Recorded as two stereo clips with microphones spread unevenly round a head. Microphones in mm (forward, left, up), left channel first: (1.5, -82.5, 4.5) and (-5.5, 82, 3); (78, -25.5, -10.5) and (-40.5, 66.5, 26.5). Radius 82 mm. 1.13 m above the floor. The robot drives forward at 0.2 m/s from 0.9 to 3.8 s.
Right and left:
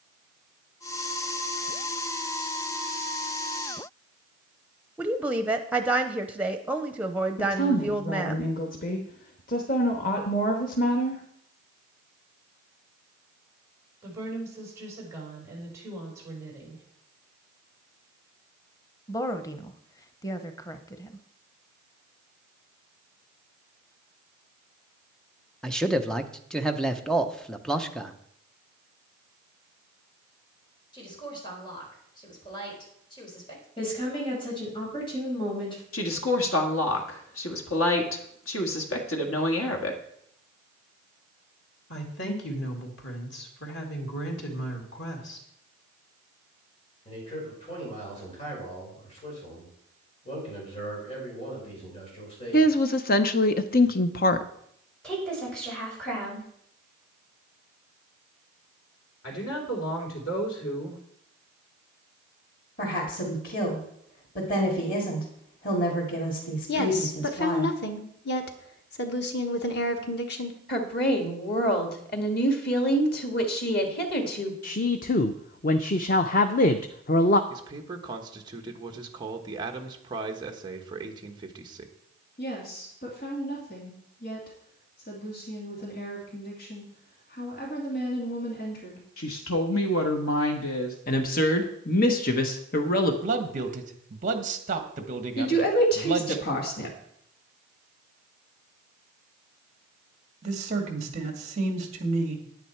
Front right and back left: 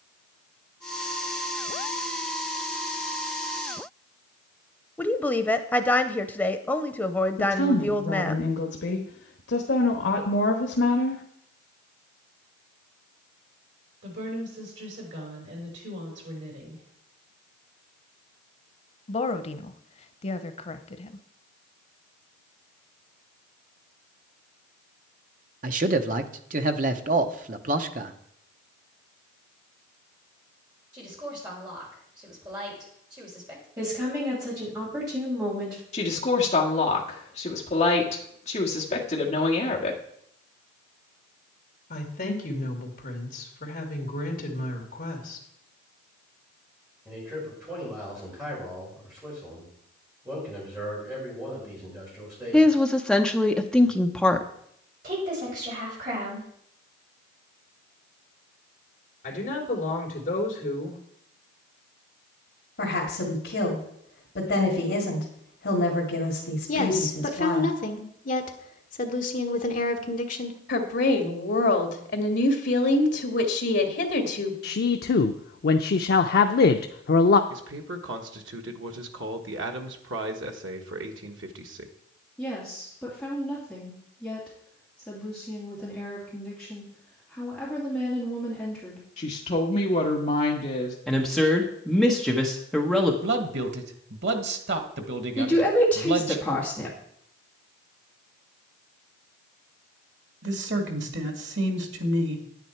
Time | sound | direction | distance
5.0 | a woman speaking | 15° left | 0.6 m
7.4 | a woman speaking | 45° right | 1.2 m
14.0 | a woman speaking | 165° left | 5 m
19.1 | a woman speaking | 20° right | 0.8 m
25.6 | a man speaking | 175° right | 0.8 m
30.9 | a woman speaking | 150° right | 4 m
33.8 | a woman speaking | 150° right | 6 m
35.9 | a woman speaking | 90° right | 1.8 m
41.9 | a woman speaking | 65° right | 2.5 m
47.0 | a man speaking | 140° right | 5.5 m
52.5 | a woman speaking | 120° right | 0.8 m
55.0 | a woman speaking | 170° right | 6 m
59.2 | a man speaking | 80° right | 3 m
62.8 | a woman speaking | 50° right | 2 m
66.7 | a woman speaking | 65° right | 1.3 m
70.7 | a woman speaking | 55° right | 1.9 m
74.6 | a man speaking | 45° right | 0.5 m
77.5 | a man speaking | 160° left | 1.3 m
82.4 | a woman speaking | 125° right | 2.5 m
89.2 | a woman speaking | 90° right | 1.1 m
91.1 | a man speaking | 125° right | 1.1 m
93.2 | a man speaking | 135° left | 1.6 m
95.4 | a woman speaking | 120° right | 1.5 m
100.4 | a man speaking | 145° left | 2 m